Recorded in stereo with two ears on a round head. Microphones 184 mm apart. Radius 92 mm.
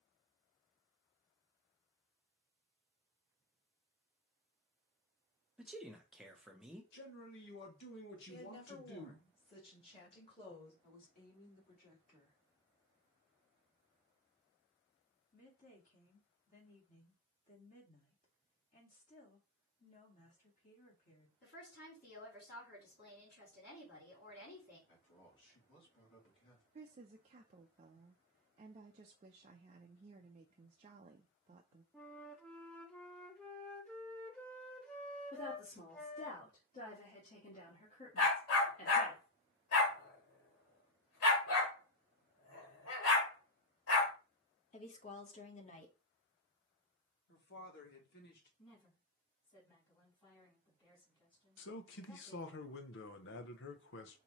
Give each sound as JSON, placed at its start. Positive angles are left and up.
{"t": 5.6, "sound": "a man speaking", "side_deg": 0, "distance_m": 0.8}
{"t": 6.9, "sound": "a man speaking", "side_deg": 60, "distance_m": 1.4}
{"t": 8.3, "sound": "a woman speaking", "side_deg": 25, "distance_m": 2.0}
{"t": 10.8, "sound": "a woman speaking", "side_deg": 45, "distance_m": 3.0}
{"t": 15.3, "sound": "a woman speaking", "side_deg": 40, "distance_m": 2.0}
{"t": 21.4, "sound": "a woman speaking", "side_deg": 55, "distance_m": 4.0}
{"t": 24.9, "sound": "a man speaking", "side_deg": 55, "distance_m": 3.5}
{"t": 26.8, "sound": "a woman speaking", "side_deg": -35, "distance_m": 0.5}
{"t": 31.9, "sound": "a flute", "side_deg": 5, "distance_m": 0.6}
{"t": 35.3, "sound": "a woman speaking", "side_deg": 40, "distance_m": 1.6}
{"t": 38.2, "sound": "a dog barking", "side_deg": 70, "distance_m": 2.0}
{"t": 44.7, "sound": "a woman speaking", "side_deg": 35, "distance_m": 1.0}
{"t": 47.3, "sound": "a woman speaking", "side_deg": 50, "distance_m": 1.2}
{"t": 48.6, "sound": "a woman speaking", "side_deg": 25, "distance_m": 3.5}
{"t": 51.6, "sound": "a man speaking", "side_deg": 60, "distance_m": 0.7}